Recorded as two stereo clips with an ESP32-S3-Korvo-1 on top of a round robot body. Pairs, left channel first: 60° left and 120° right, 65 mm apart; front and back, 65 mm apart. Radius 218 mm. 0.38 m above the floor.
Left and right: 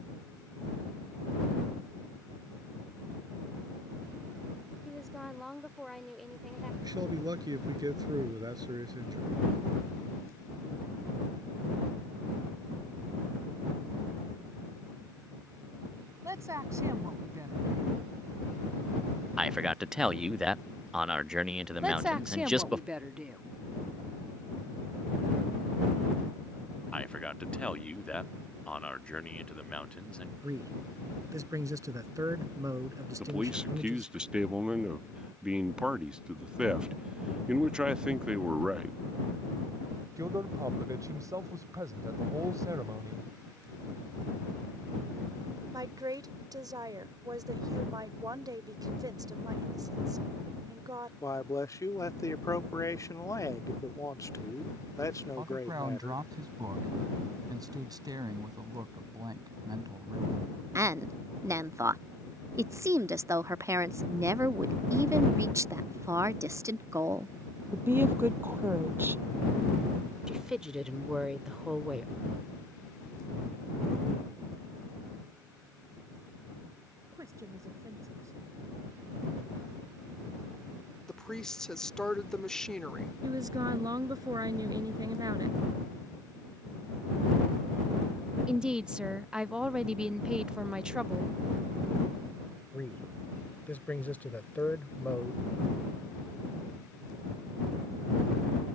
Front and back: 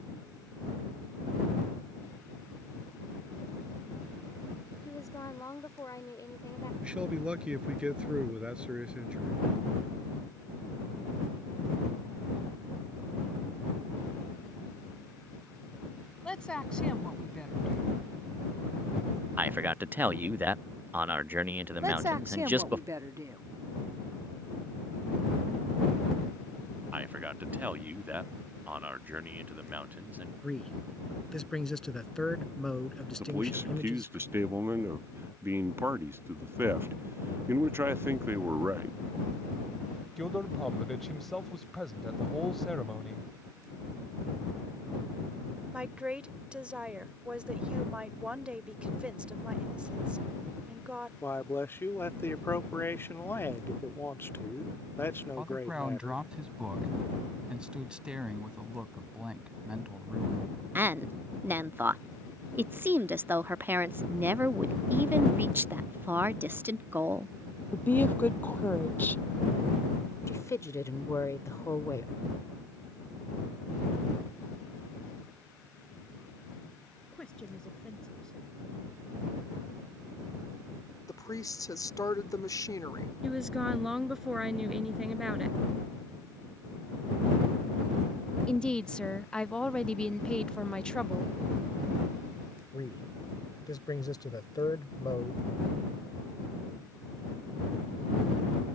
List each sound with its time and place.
4.8 s a woman speaking: 30° right
6.8 s a man speaking: 105° right
16.2 s a woman speaking: 80° right
19.4 s a man speaking: 170° left
21.8 s a woman speaking: 170° left
26.9 s a man speaking: 125° left
30.4 s a man speaking: 85° right
33.2 s a man speaking: 170° left
40.2 s a man speaking: 90° right
45.7 s a woman speaking: 110° right
51.2 s a man speaking: 45° left
55.4 s a man speaking: 105° right
60.8 s a woman speaking: 135° right
67.7 s a woman speaking: 65° right
70.3 s a woman speaking: 40° right
77.0 s a woman speaking: 80° right
81.1 s a woman speaking: 20° right
83.2 s a woman speaking: 100° right
88.5 s a woman speaking: 60° right
92.7 s a man speaking: 5° right